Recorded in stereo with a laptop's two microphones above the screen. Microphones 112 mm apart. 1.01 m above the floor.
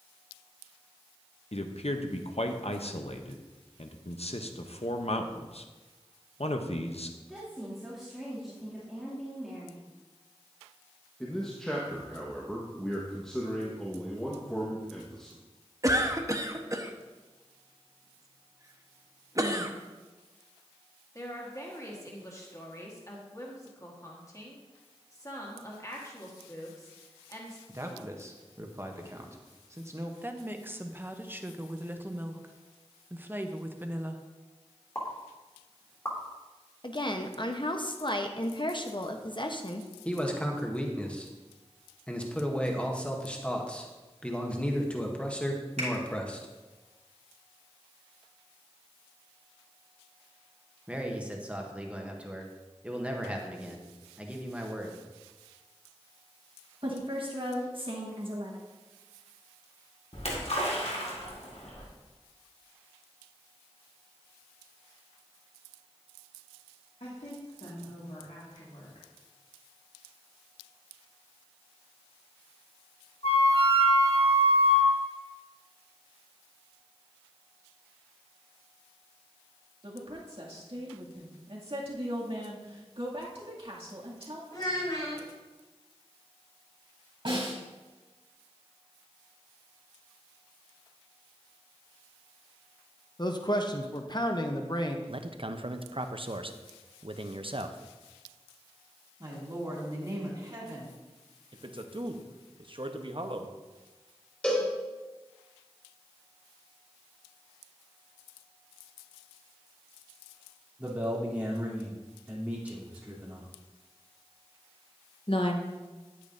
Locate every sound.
1.5 s a man speaking: 65° left (ahead or behind), 0.7 m
7.2 s a woman speaking: 5° right (ahead or behind), 2.5 m
11.2 s a man speaking: 5° left (ahead or behind), 1.3 m
15.8 s a cough: 30° right (ahead or behind), 1.1 m
21.1 s a woman speaking: 30° left (ahead or behind), 1.4 m
27.7 s a man speaking: 25° right (ahead or behind), 0.8 m
30.2 s a woman speaking: 15° right (ahead or behind), 0.6 m
35.0 s a pop: 25° left (ahead or behind), 1.4 m
36.8 s a woman speaking: 45° left (ahead or behind), 0.9 m
40.0 s a man speaking: 10° left (ahead or behind), 0.9 m
45.8 s a finger snap: 70° right (ahead or behind), 2.5 m
50.9 s a man speaking: 10° right (ahead or behind), 0.9 m
56.8 s a woman speaking: 50° right (ahead or behind), 1.3 m
60.1 s a splash: 70° left (ahead or behind), 1.8 m
67.0 s a woman speaking: 75° left (ahead or behind), 2 m
73.2 s a flute: 65° left (ahead or behind), 3 m
79.8 s a woman speaking: 60° right (ahead or behind), 2 m
84.5 s a child speaking: 40° left (ahead or behind), 4 m
87.2 s a snare drum: 50° right (ahead or behind), 3.5 m
93.2 s a man speaking: 40° left (ahead or behind), 0.7 m
95.1 s a man speaking: 50° right (ahead or behind), 0.6 m
99.2 s a woman speaking: 35° right (ahead or behind), 1.5 m
101.5 s a man speaking: 50° right (ahead or behind), 0.9 m
104.4 s a cowbell: 10° left (ahead or behind), 1.5 m
110.8 s a man speaking: 15° right (ahead or behind), 3 m
115.3 s a woman speaking: 50° left (ahead or behind), 1.0 m